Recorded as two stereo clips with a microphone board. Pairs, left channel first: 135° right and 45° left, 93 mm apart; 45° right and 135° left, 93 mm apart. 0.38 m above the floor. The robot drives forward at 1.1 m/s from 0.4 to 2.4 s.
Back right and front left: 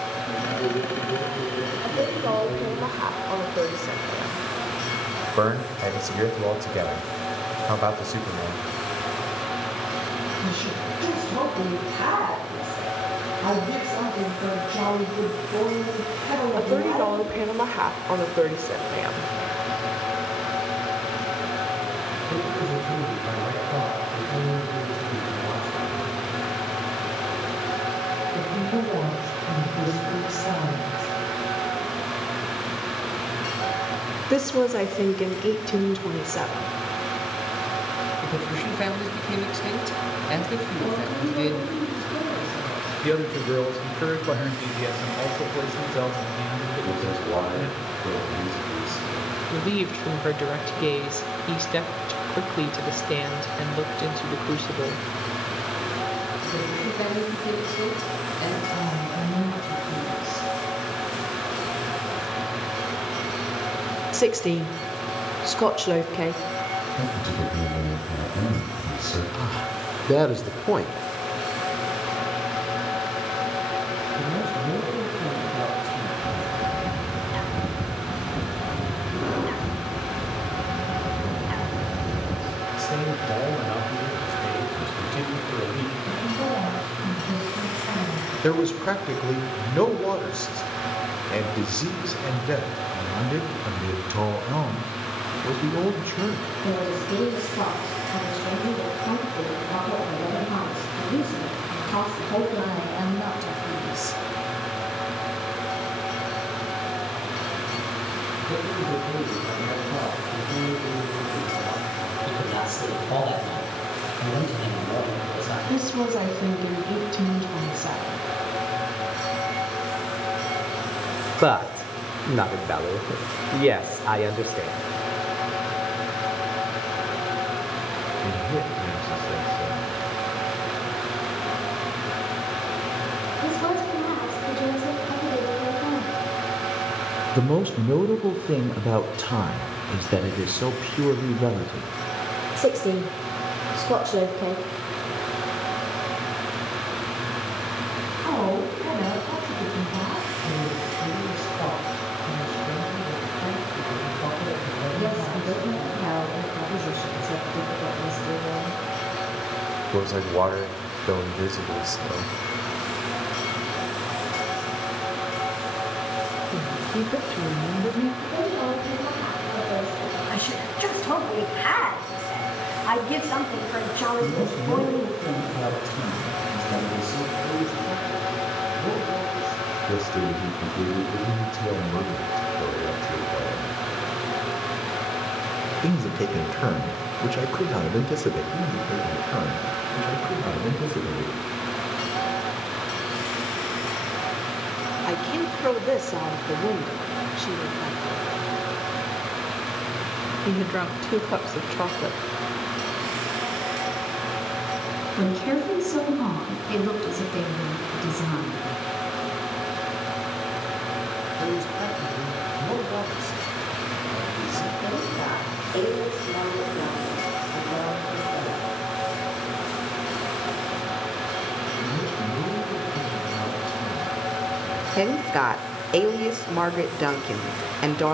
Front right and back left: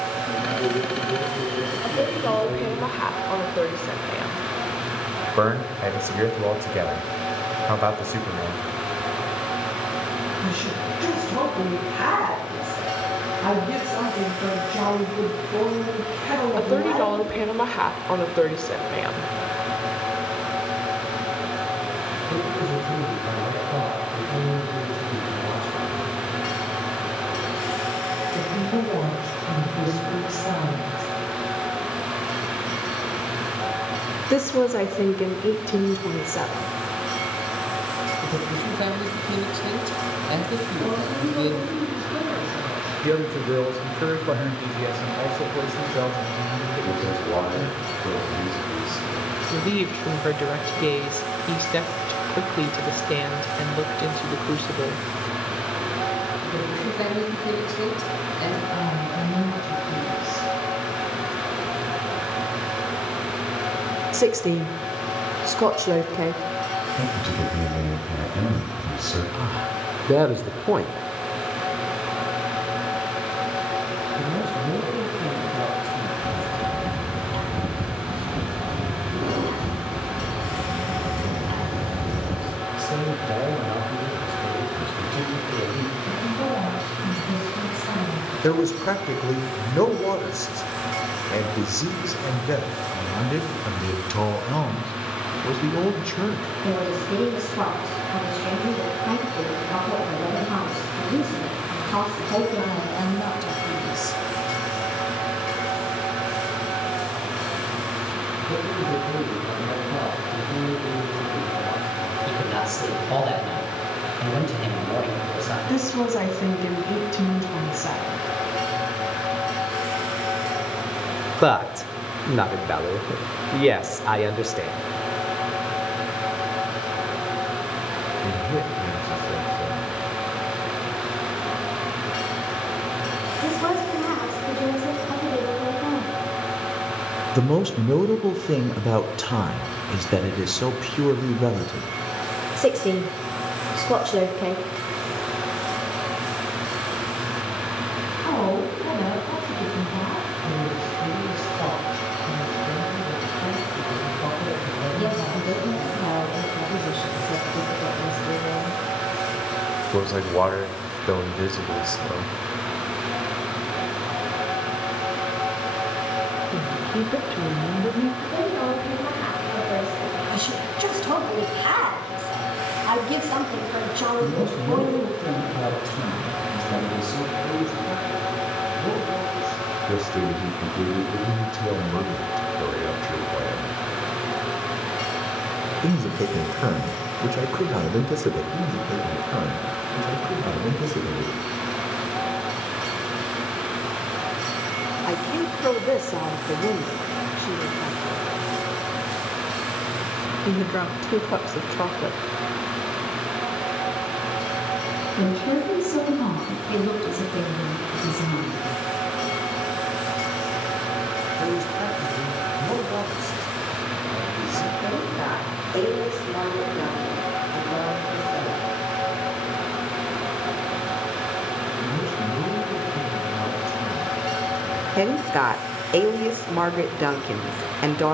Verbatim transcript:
I think it all came a hat on the thirty-second. Fern, I have a cigarette roll together. How about the Superman? You should do something with cats. I get something for a jolly good boy. A thirty dollar Panama hat on a thirty cent man. The people watched in whispered silence. This was, I think, in eighteen twenty-seven. The Disney family became extinct, and the few the other two girls, encouraged by her enthusiasm, also placed themselves in the hands of the Relieved from her direct gaze, he stepped quickly to the stand and looked into the crucible. The Disney family became extinct, and I am not sixteen. Scotch loaf cake. That is the point. Saying Paul and opposite the stage was completely correct. There was practically no water, and disease and death beyond it, amid tall elms, was the old church. There was getting Scotch had a stranger that practically the couple of the little house, Elizabeth, house hope I am not a please. This was, I think, in eighteen twenty-seven. But, nodded Baloo. Yes, I understand. It hit Ramses said so. This was perhaps the Joseph coveted great home. The most notable thing about time is that it is so purely relative. sixteen. Scotch loaf cake. Oh, hello, that's a different part. Yes, I don't know how in compositions that difficult mystery name. Flows like water, though invisible still. Keep it to remember me. Maybe I'll take my hat for Thursday. I should just hope we had. I'd give something for a jolly good boy. The most thing about time is that it is so close practical. No wars. Just so he completed the detail murder story up your way. Things have taken a turn, which I could not have anticipated. Things have taken a turn, which I could not have anticipated. I can't throw this out of the window, she reflected. He had dropped two cups of chocolate. When carefully sewn on, they looked as if they were designed. There was practically no water system. After that, famous marble ground above the bed. Hetty Scott, alias Margaret Duncan, and daughter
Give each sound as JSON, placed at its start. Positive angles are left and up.
{"t": 0.3, "sound": "a man speaking", "azimuth_deg": -90, "distance_m": 6.0}
{"t": 1.8, "sound": "a woman speaking", "azimuth_deg": 15, "distance_m": 1.7}
{"t": 5.4, "sound": "a man speaking", "azimuth_deg": 80, "distance_m": 1.3}
{"t": 10.4, "sound": "a woman speaking", "azimuth_deg": 50, "distance_m": 5.5}
{"t": 16.6, "sound": "a woman speaking", "azimuth_deg": 25, "distance_m": 1.0}
{"t": 22.3, "sound": "a man speaking", "azimuth_deg": 110, "distance_m": 6.0}
{"t": 28.3, "sound": "a woman speaking", "azimuth_deg": 0, "distance_m": 7.0}
{"t": 34.3, "sound": "a woman speaking", "azimuth_deg": -60, "distance_m": 1.0}
{"t": 38.2, "sound": "a man speaking", "azimuth_deg": 140, "distance_m": 1.8}
{"t": 40.8, "sound": "a woman speaking", "azimuth_deg": -150, "distance_m": 4.5}
{"t": 43.0, "sound": "a man speaking", "azimuth_deg": 145, "distance_m": 1.0}
{"t": 46.8, "sound": "a man speaking", "azimuth_deg": -5, "distance_m": 6.0}
{"t": 49.5, "sound": "a woman speaking", "azimuth_deg": -85, "distance_m": 0.8}
{"t": 56.4, "sound": "a man speaking", "azimuth_deg": -85, "distance_m": 5.0}
{"t": 58.7, "sound": "a woman speaking", "azimuth_deg": -90, "distance_m": 8.0}
{"t": 64.1, "sound": "a woman speaking", "azimuth_deg": 130, "distance_m": 0.9}
{"t": 67.0, "sound": "a man speaking", "azimuth_deg": -140, "distance_m": 2.0}
{"t": 69.3, "sound": "a man speaking", "azimuth_deg": 150, "distance_m": 0.8}
{"t": 74.2, "sound": "a man speaking", "azimuth_deg": 105, "distance_m": 4.5}
{"t": 76.2, "sound": "a bird", "azimuth_deg": 125, "distance_m": 2.0}
{"t": 82.7, "sound": "a man speaking", "azimuth_deg": 140, "distance_m": 2.0}
{"t": 86.1, "sound": "a woman speaking", "azimuth_deg": -35, "distance_m": 10.0}
{"t": 88.4, "sound": "a man speaking", "azimuth_deg": -65, "distance_m": 1.4}
{"t": 92.9, "sound": "a man speaking", "azimuth_deg": 20, "distance_m": 1.2}
{"t": 96.6, "sound": "a woman speaking", "azimuth_deg": -145, "distance_m": 4.5}
{"t": 102.6, "sound": "a woman speaking", "azimuth_deg": -5, "distance_m": 2.0}
{"t": 108.5, "sound": "a man speaking", "azimuth_deg": -25, "distance_m": 7.0}
{"t": 112.3, "sound": "a man speaking", "azimuth_deg": -125, "distance_m": 7.5}
{"t": 115.7, "sound": "a woman speaking", "azimuth_deg": 15, "distance_m": 2.5}
{"t": 121.4, "sound": "a man speaking", "azimuth_deg": 55, "distance_m": 0.8}
{"t": 128.2, "sound": "a man speaking", "azimuth_deg": -75, "distance_m": 1.4}
{"t": 133.4, "sound": "a woman speaking", "azimuth_deg": -115, "distance_m": 4.0}
{"t": 137.3, "sound": "a man speaking", "azimuth_deg": 65, "distance_m": 0.8}
{"t": 142.6, "sound": "a woman speaking", "azimuth_deg": 55, "distance_m": 1.1}
{"t": 148.2, "sound": "a woman speaking", "azimuth_deg": -15, "distance_m": 3.5}
{"t": 150.4, "sound": "a woman speaking", "azimuth_deg": -85, "distance_m": 8.0}
{"t": 155.0, "sound": "a woman speaking", "azimuth_deg": -15, "distance_m": 4.0}
{"t": 159.9, "sound": "a man speaking", "azimuth_deg": 30, "distance_m": 1.2}
{"t": 166.5, "sound": "a woman speaking", "azimuth_deg": -85, "distance_m": 1.0}
{"t": 168.2, "sound": "a woman speaking", "azimuth_deg": 20, "distance_m": 5.5}
{"t": 170.3, "sound": "a woman speaking", "azimuth_deg": 155, "distance_m": 2.5}
{"t": 174.2, "sound": "a man speaking", "azimuth_deg": -80, "distance_m": 6.5}
{"t": 177.4, "sound": "a man speaking", "azimuth_deg": 0, "distance_m": 8.5}
{"t": 179.9, "sound": "a man speaking", "azimuth_deg": -145, "distance_m": 1.1}
{"t": 185.8, "sound": "a man speaking", "azimuth_deg": 130, "distance_m": 1.2}
{"t": 188.5, "sound": "a man speaking", "azimuth_deg": 115, "distance_m": 1.8}
{"t": 195.1, "sound": "a woman speaking", "azimuth_deg": -35, "distance_m": 1.1}
{"t": 200.4, "sound": "a woman speaking", "azimuth_deg": -60, "distance_m": 0.9}
{"t": 205.2, "sound": "a woman speaking", "azimuth_deg": -45, "distance_m": 3.5}
{"t": 211.4, "sound": "a man speaking", "azimuth_deg": 90, "distance_m": 2.5}
{"t": 214.8, "sound": "a woman speaking", "azimuth_deg": -105, "distance_m": 7.5}
{"t": 221.8, "sound": "a man speaking", "azimuth_deg": -105, "distance_m": 3.5}
{"t": 225.0, "sound": "a woman speaking", "azimuth_deg": 105, "distance_m": 0.8}